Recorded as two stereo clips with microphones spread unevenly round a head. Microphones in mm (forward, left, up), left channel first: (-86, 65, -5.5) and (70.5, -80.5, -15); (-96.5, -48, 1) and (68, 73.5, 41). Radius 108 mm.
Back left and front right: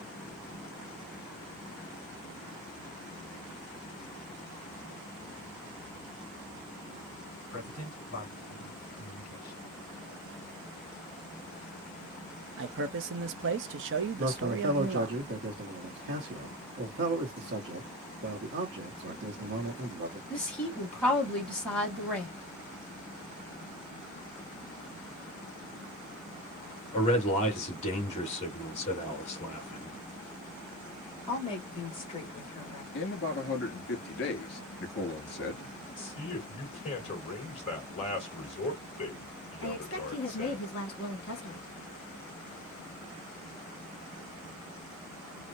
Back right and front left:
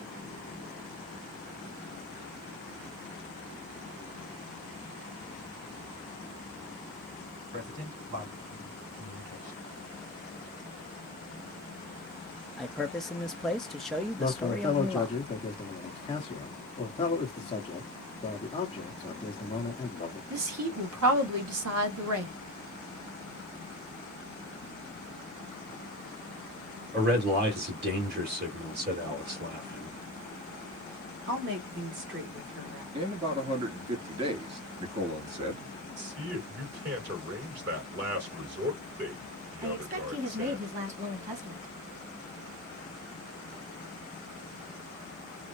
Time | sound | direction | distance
7.5 | a man speaking | 85° left | 3 m
12.6 | a man speaking | 60° right | 0.7 m
14.2 | a man speaking | 75° right | 1.1 m
20.3 | a woman speaking | 50° left | 1.7 m
26.9 | a man speaking | 75° left | 1.9 m
31.2 | a woman speaking | 70° left | 2.5 m
32.9 | a man speaking | 95° left | 2.5 m
36.0 | a man speaking | 70° left | 3 m
39.6 | a woman speaking | 90° left | 2.5 m